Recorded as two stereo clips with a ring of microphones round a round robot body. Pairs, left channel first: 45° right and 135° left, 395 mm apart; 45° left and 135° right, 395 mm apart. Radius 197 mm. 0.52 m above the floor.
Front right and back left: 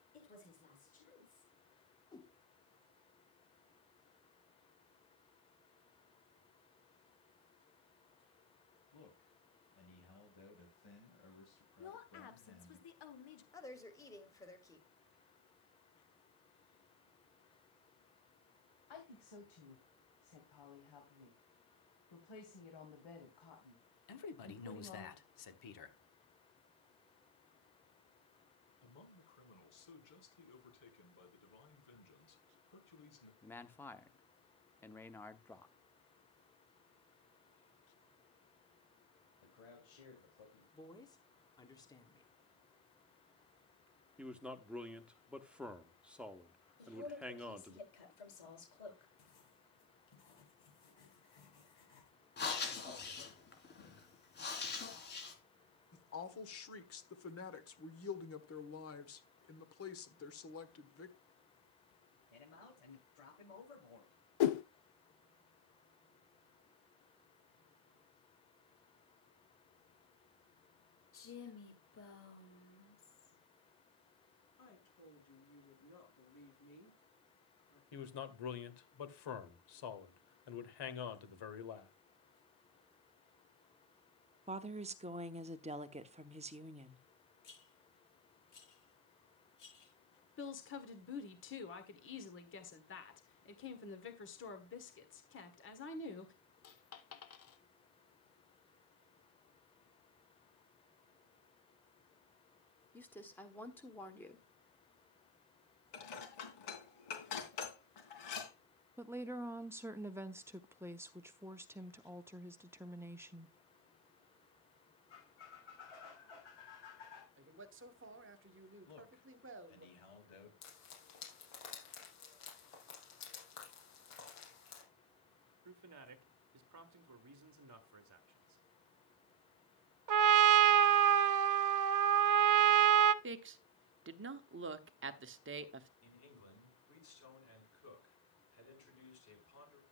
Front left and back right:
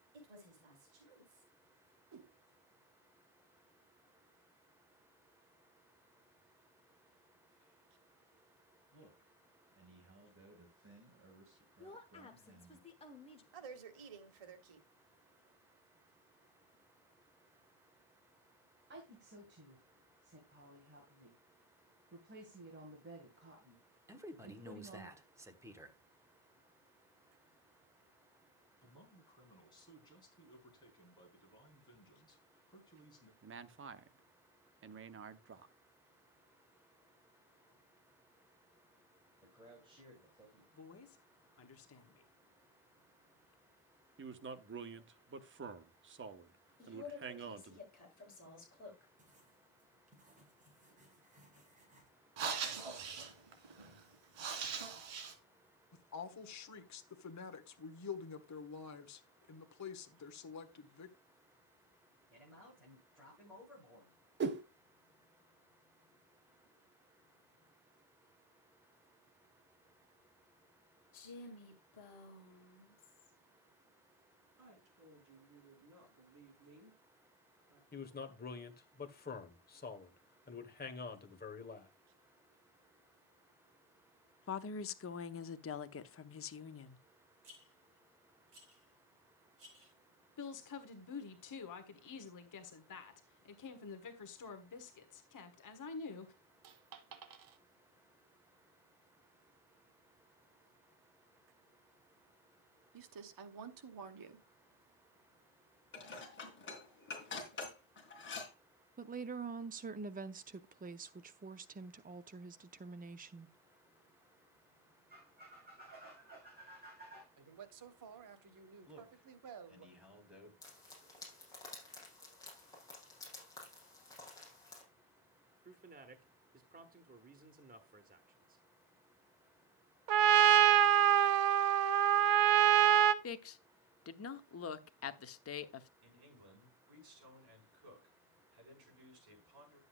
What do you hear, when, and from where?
0.1 s a woman speaking: 115° right, 4.5 m
2.1 s a whoosh: 120° right, 1.0 m
8.9 s a man speaking: 75° right, 3 m
11.8 s a woman speaking: 30° right, 1.3 m
13.5 s a woman speaking: 125° right, 2.0 m
18.9 s a woman speaking: 70° right, 2.5 m
24.1 s a man speaking: 55° right, 1.5 m
28.8 s a man speaking: 35° right, 4.5 m
33.4 s a man speaking: 125° right, 0.7 m
39.4 s a man speaking: 60° right, 3.5 m
40.7 s a woman speaking: 30° left, 1.3 m
44.2 s a man speaking: 140° right, 1.0 m
46.8 s a woman speaking: 25° right, 9 m
49.2 s writing: 65° right, 4.5 m
52.4 s breathing: 110° right, 3 m
55.9 s a woman speaking: 5° left, 1.6 m
62.3 s a man speaking: 45° right, 9 m
64.4 s a whoosh: 70° right, 0.7 m
71.1 s a woman speaking: 10° left, 2 m
74.6 s a woman speaking: 85° right, 6.5 m
77.9 s a man speaking: 20° right, 1.8 m
84.5 s a woman speaking: 70° left, 0.7 m
87.4 s a rattle: 75° right, 7.5 m
90.4 s a woman speaking: 10° left, 1.5 m
96.6 s a dropped coin: 100° right, 1.1 m
102.9 s a woman speaking: 130° right, 1.5 m
105.9 s dishes clattering: 20° right, 3.5 m
109.0 s a woman speaking: 150° right, 0.6 m
115.1 s a squeak: 65° right, 5 m
117.4 s a man speaking: 170° right, 1.3 m
118.9 s a man speaking: 45° right, 3.5 m
120.6 s frying: 35° right, 4.5 m
125.7 s a man speaking: 165° left, 1.0 m
130.1 s a trumpet: straight behind, 0.7 m
133.2 s a man speaking: 85° left, 0.9 m
136.0 s a man speaking: 100° right, 6 m